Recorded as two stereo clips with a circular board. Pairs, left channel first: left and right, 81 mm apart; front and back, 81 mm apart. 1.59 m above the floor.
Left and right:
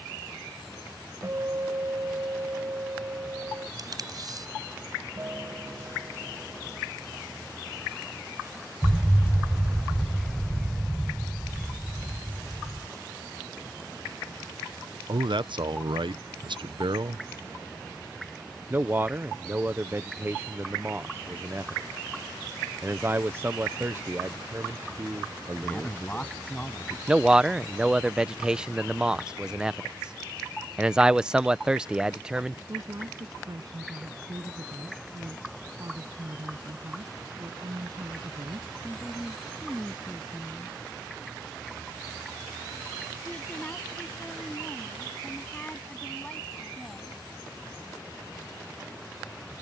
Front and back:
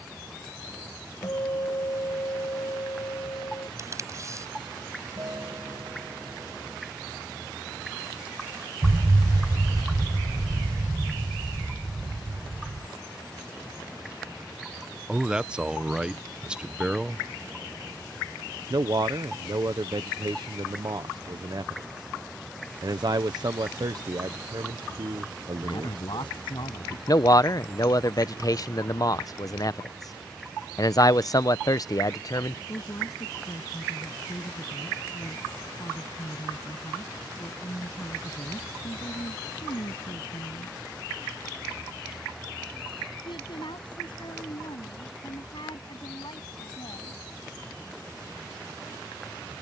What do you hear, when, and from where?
1.2 s a guitar: 40° right
3.8 s tape being pulled: 130° right
5.2 s a guitar: 140° right
8.8 s an explosion: straight behind
15.1 s a man speaking: 100° right
18.7 s a man speaking: 150° right
25.6 s a man speaking: 15° left
27.1 s a man speaking: 10° right
32.7 s a woman speaking: 45° right
38.8 s a woman speaking: 5° right
43.2 s a woman speaking: 20° left